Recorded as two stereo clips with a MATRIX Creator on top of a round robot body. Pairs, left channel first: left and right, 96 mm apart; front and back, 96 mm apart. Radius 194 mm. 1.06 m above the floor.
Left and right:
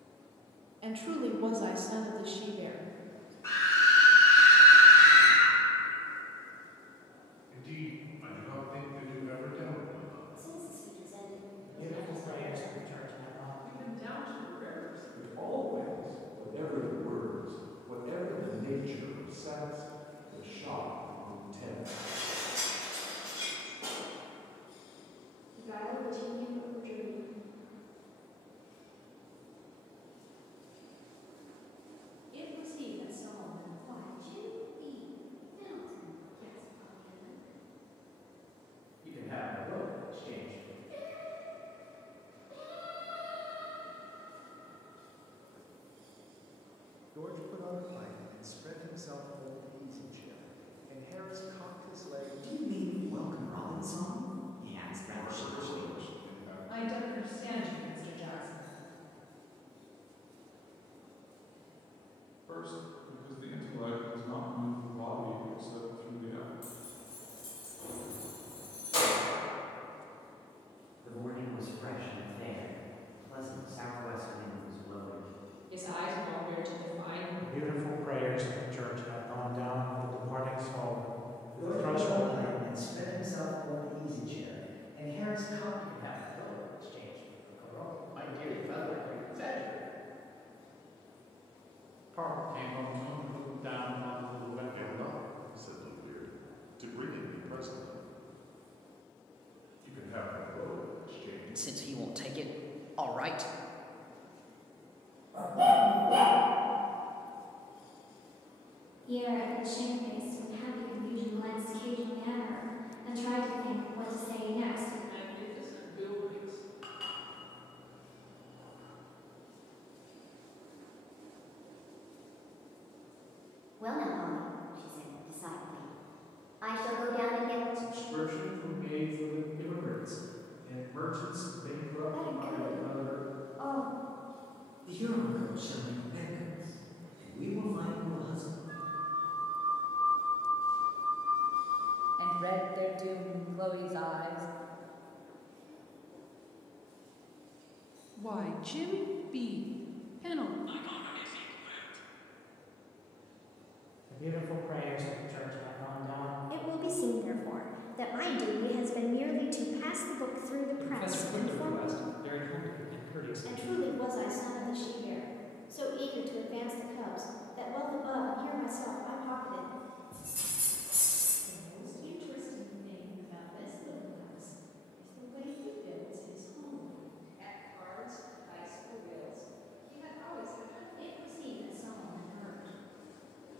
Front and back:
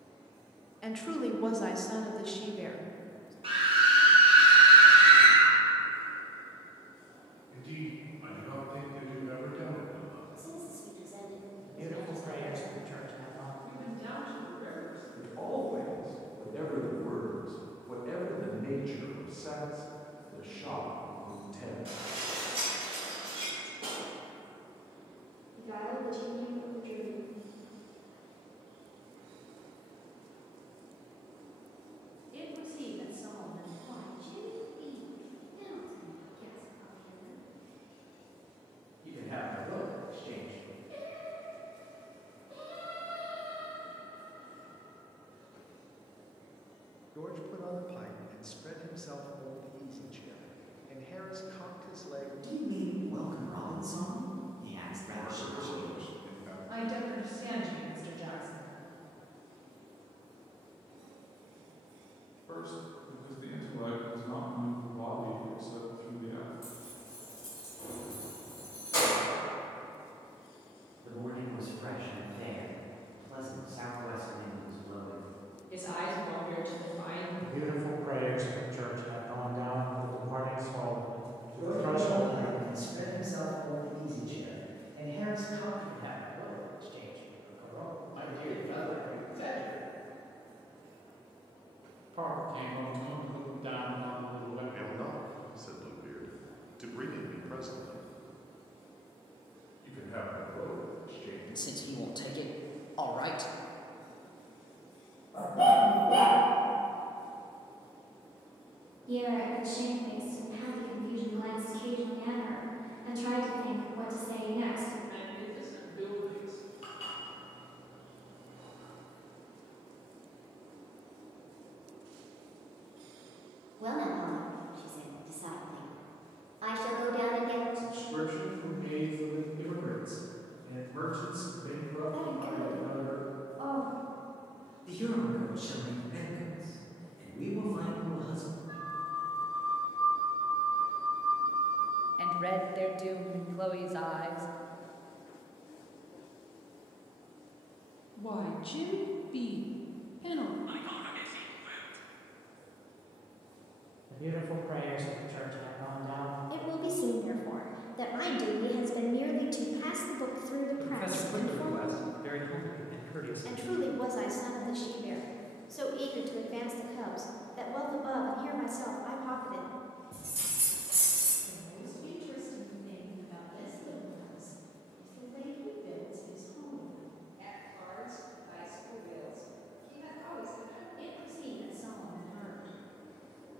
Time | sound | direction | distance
0.8 | a woman speaking | 85° right | 0.6 m
3.4 | a scream | 150° left | 1.1 m
7.5 | a man speaking | 175° left | 1.9 m
10.3 | a woman speaking | 120° left | 1.9 m
11.7 | a man speaking | 100° left | 1.1 m
13.6 | a woman speaking | 175° left | 1.4 m
15.2 | a man speaking | 85° right | 0.9 m
21.9 | dishes clattering | 150° right | 1.2 m
25.6 | a woman speaking | 150° right | 1.8 m
32.3 | a woman speaking | 105° right | 1.0 m
33.8 | a woman speaking | 150° right | 1.6 m
39.0 | a man speaking | 165° left | 1.1 m
40.9 | singing | 150° left | 1.4 m
47.1 | a man speaking | 75° right | 0.8 m
52.4 | a man speaking | 140° right | 1.1 m
55.1 | a man speaking | 100° left | 1.0 m
56.7 | a woman speaking | 130° left | 0.7 m
62.5 | a man speaking | 50° left | 1.3 m
66.6 | keys jangling | 60° left | 1.4 m
71.0 | a man speaking | 140° left | 1.0 m
75.7 | a woman speaking | 70° right | 1.2 m
77.4 | a man speaking | 175° left | 0.8 m
81.6 | a man speaking | 130° left | 1.9 m
85.8 | a man speaking | 140° left | 1.0 m
88.1 | a man speaking | 5° right | 0.7 m
92.1 | a man speaking | 165° right | 1.1 m
94.7 | a man speaking | 95° right | 0.7 m
99.8 | a man speaking | 65° left | 1.7 m
101.5 | a man speaking | 15° right | 0.6 m
105.3 | a dog barking | 55° right | 1.1 m
109.1 | a woman speaking | 130° left | 1.8 m
115.0 | a woman speaking | 55° left | 1.7 m
116.8 | dishes clattering | 5° right | 0.6 m
123.8 | a woman speaking | 170° right | 0.7 m
127.7 | a man speaking | 145° left | 1.9 m
132.1 | a woman speaking | 170° left | 0.8 m
134.9 | a man speaking | 85° right | 1.1 m
138.7 | a flute | 135° right | 1.4 m
142.2 | a woman speaking | 90° right | 0.6 m
148.2 | a woman speaking | 5° left | 0.6 m
150.7 | whispering | 115° left | 0.6 m
154.1 | a man speaking | 140° left | 0.7 m
156.5 | a woman speaking | 35° left | 0.7 m
160.8 | a man speaking | 70° left | 0.8 m
163.4 | a woman speaking | 85° left | 1.0 m
170.1 | a bell | 165° right | 0.8 m
171.5 | a woman speaking | 60° right | 0.7 m
177.4 | a woman speaking | 170° left | 1.4 m
181.0 | a woman speaking | 85° right | 0.7 m